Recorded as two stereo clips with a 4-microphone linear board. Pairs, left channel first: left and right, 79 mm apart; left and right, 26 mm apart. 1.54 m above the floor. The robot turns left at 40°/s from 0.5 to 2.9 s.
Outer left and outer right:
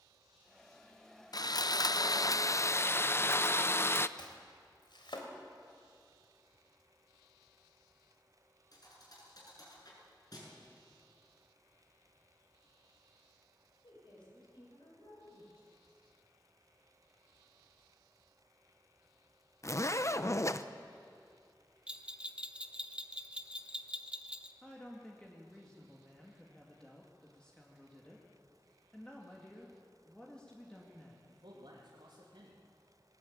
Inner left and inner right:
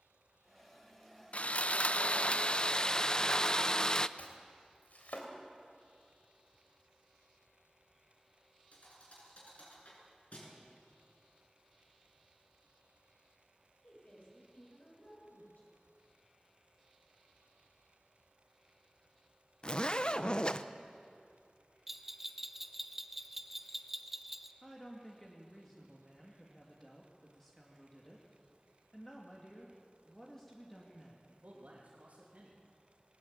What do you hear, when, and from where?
1.3 s sawing: 100° left, 0.5 m; by 4.1 s 40° left, 0.5 m
4.2 s chopping: 75° left (ahead or behind), 3 m
8.7 s a thud: 55° left (ahead or behind), 7 m
13.8 s a woman speaking: 75° left (ahead or behind), 8 m
19.6 s a zipper: 40° left (ahead or behind), 0.7 m
21.9 s a bell: 10° right (ahead or behind), 0.9 m
24.6 s a woman speaking: 10° left (ahead or behind), 2.5 m
31.3 s a man speaking: 80° right, 2.5 m